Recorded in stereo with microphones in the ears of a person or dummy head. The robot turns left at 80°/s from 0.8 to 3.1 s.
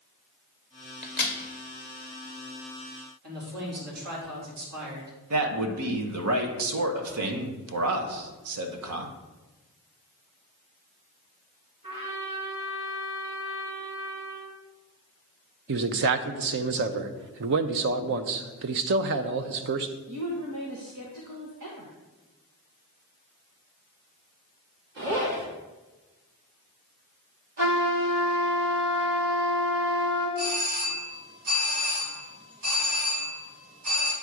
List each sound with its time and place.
1.0 s a crack: 35° left (ahead or behind), 1.1 m; by 1.4 s 65° left (ahead or behind), 1.1 m
3.2 s a man speaking: 80° right, 3 m
5.3 s a man speaking: 80° right, 1.2 m
11.8 s a trumpet: 25° right (ahead or behind), 1.7 m
15.7 s a man speaking: 55° right (ahead or behind), 0.6 m
20.1 s a woman speaking: 85° right, 1.4 m
25.0 s a zipper: 65° right (ahead or behind), 2 m
27.6 s a trumpet: 55° right (ahead or behind), 2 m
30.4 s a doorbell: 85° right, 3 m